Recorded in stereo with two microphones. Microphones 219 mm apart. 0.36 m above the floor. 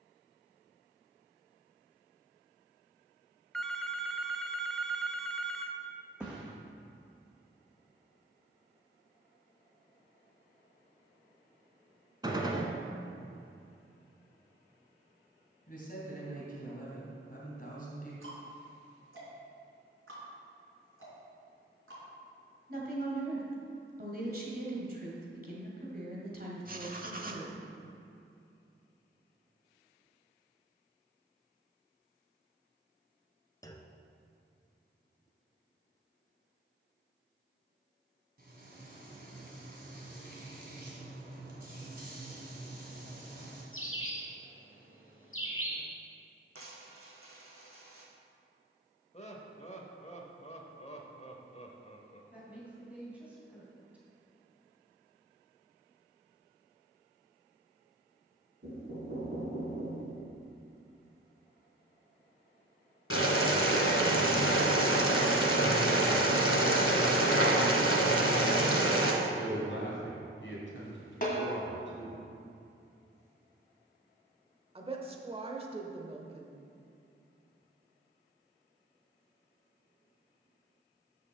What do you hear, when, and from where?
3.5 s a phone ringing: centre (ahead or behind), 0.6 m
6.2 s a thud: 5° right (ahead or behind), 1.7 m
12.2 s a gunshot: 20° right (ahead or behind), 1.0 m
15.7 s a man speaking: 40° left (ahead or behind), 2.5 m
18.2 s ticking: 70° right (ahead or behind), 3.5 m
22.7 s a woman speaking: 45° right (ahead or behind), 1.8 m
26.6 s writing: 40° right (ahead or behind), 0.7 m
33.6 s a clunk: 15° left (ahead or behind), 0.7 m
38.4 s frying: 45° right (ahead or behind), 1.9 m
43.7 s a bird: 70° left (ahead or behind), 2.5 m
46.5 s a dropped coin: 75° right (ahead or behind), 3 m
49.1 s laughter: 30° left (ahead or behind), 1.1 m
52.3 s a woman speaking: 5° right (ahead or behind), 2.5 m
58.6 s knocking: 50° right (ahead or behind), 3 m
63.1 s boiling: 70° left (ahead or behind), 1.2 m
69.2 s a man speaking: 65° left (ahead or behind), 2.5 m
71.2 s a snare drum: 40° left (ahead or behind), 1.7 m
74.8 s a woman speaking: 25° right (ahead or behind), 0.9 m